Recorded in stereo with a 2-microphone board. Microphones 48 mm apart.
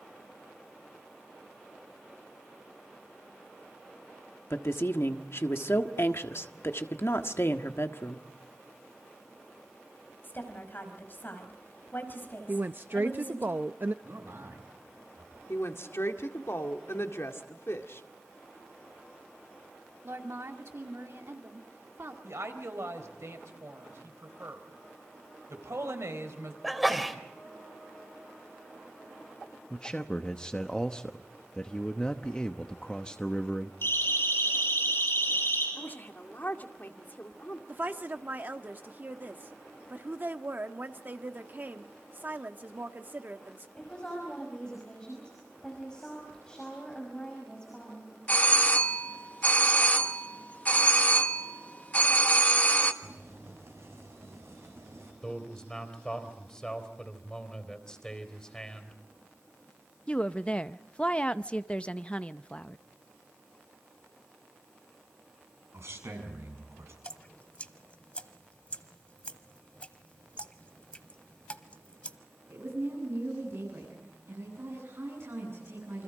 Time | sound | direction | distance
4.5 | a woman speaking | 60° left (ahead or behind) | 1.4 m
10.2 | a woman speaking | 45° left (ahead or behind) | 4.5 m
12.5 | a woman speaking | 40° right (ahead or behind) | 0.5 m
14.0 | a man speaking | 60° right (ahead or behind) | 6.5 m
15.5 | a woman speaking | 65° left (ahead or behind) | 2.0 m
20.0 | a woman speaking | 65° right (ahead or behind) | 2.5 m
22.2 | a woman speaking | 80° right | 3.5 m
26.6 | a sneeze | centre (ahead or behind) | 3 m
29.7 | a man speaking | 20° left (ahead or behind) | 0.9 m
33.8 | a siren | 60° left (ahead or behind) | 9 m
35.8 | a woman speaking | 40° left (ahead or behind) | 2 m
37.7 | a woman speaking | 45° right (ahead or behind) | 1.4 m
43.8 | a woman speaking | 15° left (ahead or behind) | 5.5 m
48.3 | a doorbell | 35° left (ahead or behind) | 1.3 m
53.0 | boiling | 80° right | 7.5 m
55.2 | a man speaking | 15° left (ahead or behind) | 3 m
60.1 | a woman speaking | 25° left (ahead or behind) | 0.6 m
65.7 | a man speaking | 80° right | 6 m
67.0 | dripping | 25° left (ahead or behind) | 1.1 m
72.5 | a woman speaking | 60° right (ahead or behind) | 9.5 m